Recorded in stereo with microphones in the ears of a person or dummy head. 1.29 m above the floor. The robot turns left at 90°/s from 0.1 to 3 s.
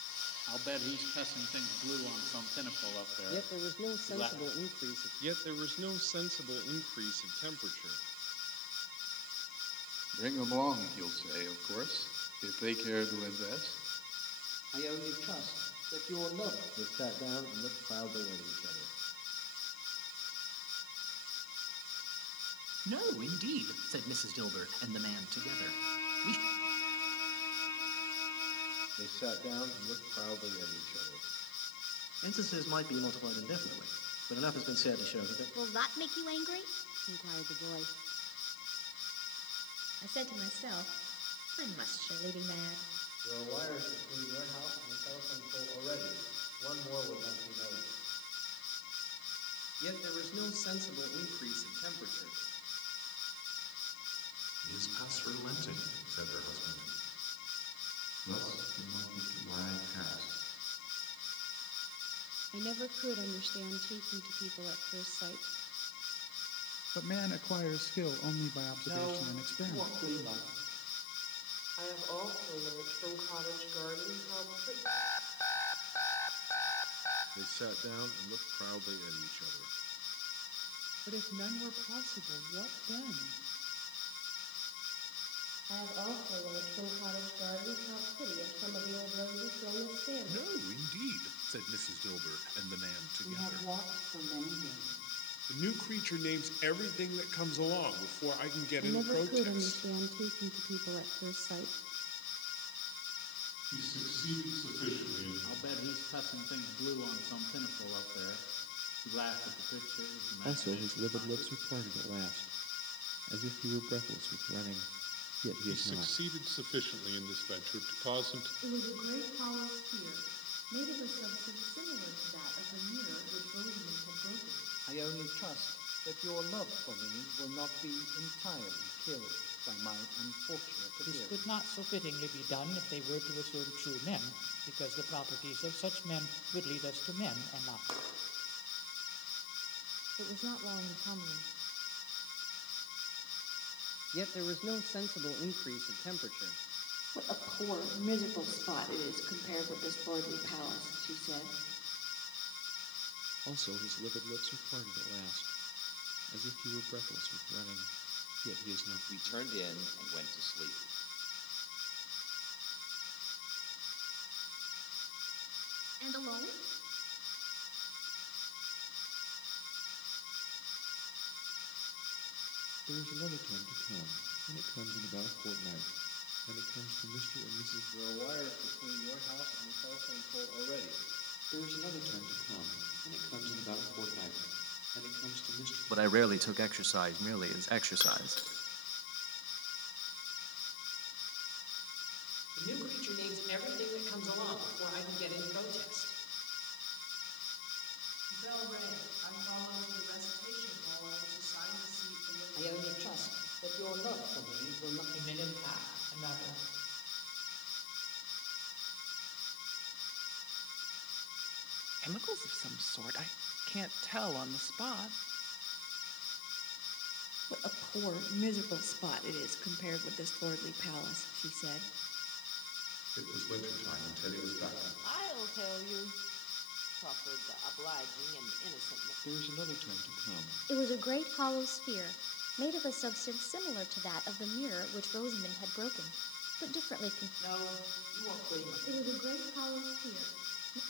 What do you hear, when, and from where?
0.5 s a man speaking: 20° left, 1.9 m; by 4.3 s 155° left, 1.9 m
3.3 s a man speaking: 25° left (ahead or behind), 0.6 m
5.2 s a man speaking: 35° right (ahead or behind), 0.8 m
10.1 s a man speaking: centre (ahead or behind), 1.5 m
14.7 s a man speaking: 5° left (ahead or behind), 2.5 m
16.8 s a man speaking: 20° left (ahead or behind), 1.3 m
22.9 s a man speaking: 80° right, 1.2 m
25.4 s a violin: 20° left (ahead or behind), 1.6 m
29.0 s a man speaking: 25° left (ahead or behind), 2.5 m
32.2 s a man speaking: 80° left, 1.6 m
35.5 s a woman speaking: 55° left (ahead or behind), 0.8 m
40.0 s a woman speaking: 40° right (ahead or behind), 1.4 m
43.2 s a man speaking: 15° left (ahead or behind), 5 m
49.8 s a man speaking: 60° left (ahead or behind), 2.5 m
54.6 s a man speaking: 80° left, 5 m
58.2 s a man speaking: 75° left (ahead or behind), 7 m
62.5 s a woman speaking: 20° right (ahead or behind), 1.1 m
67.0 s a man speaking: 40° left (ahead or behind), 0.6 m
68.9 s a man speaking: 35° right (ahead or behind), 2 m
71.8 s a woman speaking: centre (ahead or behind), 4 m
74.8 s an alarm clock: 10° left (ahead or behind), 1.2 m
77.3 s a man speaking: 65° right (ahead or behind), 0.7 m
81.1 s a woman speaking: 25° right (ahead or behind), 1.2 m
85.7 s a woman speaking: 40° right (ahead or behind), 2.5 m
90.3 s a man speaking: 55° right (ahead or behind), 0.9 m
93.2 s a woman speaking: 5° right (ahead or behind), 3 m
95.5 s a man speaking: 45° left (ahead or behind), 1.2 m
98.8 s a woman speaking: 70° right (ahead or behind), 0.9 m
103.7 s a man speaking: 15° left (ahead or behind), 9 m
105.4 s a man speaking: 75° left (ahead or behind), 1.7 m
110.4 s a man speaking: 45° right (ahead or behind), 0.7 m
115.7 s a man speaking: 20° right (ahead or behind), 0.9 m
118.6 s a woman speaking: 70° right (ahead or behind), 2.5 m
124.9 s a man speaking: 20° left (ahead or behind), 1.5 m
131.1 s a man speaking: 30° left (ahead or behind), 1.2 m
137.9 s chopping: 35° right (ahead or behind), 7 m
140.2 s a woman speaking: 55° right (ahead or behind), 0.9 m
144.1 s a man speaking: 15° left (ahead or behind), 0.6 m
147.2 s a woman speaking: 30° left (ahead or behind), 3 m
153.4 s a man speaking: 30° right (ahead or behind), 0.9 m
159.1 s a man speaking: 30° left (ahead or behind), 1.5 m
166.0 s a woman speaking: 65° right (ahead or behind), 1.6 m
172.9 s a man speaking: 35° left (ahead or behind), 1.4 m
177.9 s a man speaking: 40° left (ahead or behind), 2.5 m
181.5 s a man speaking: 30° left (ahead or behind), 3.5 m
185.9 s a man speaking: 65° right (ahead or behind), 0.6 m
188.0 s breaking glass: 50° left (ahead or behind), 2 m
192.6 s a man speaking: 65° left (ahead or behind), 5 m
198.3 s a woman speaking: 80° right, 8 m
202.6 s a man speaking: 30° left (ahead or behind), 4 m
205.1 s a woman speaking: 30° left (ahead or behind), 6 m
212.0 s a woman speaking: 5° right (ahead or behind), 0.6 m
217.5 s a woman speaking: 35° left (ahead or behind), 1.3 m
223.2 s a man speaking: 60° left (ahead or behind), 5 m
225.0 s a woman speaking: 25° left (ahead or behind), 1.7 m
229.2 s a man speaking: 40° left (ahead or behind), 1.5 m
230.7 s a woman speaking: 10° left (ahead or behind), 0.8 m
237.4 s a man speaking: 40° left (ahead or behind), 4 m
238.9 s a woman speaking: 70° right (ahead or behind), 2.5 m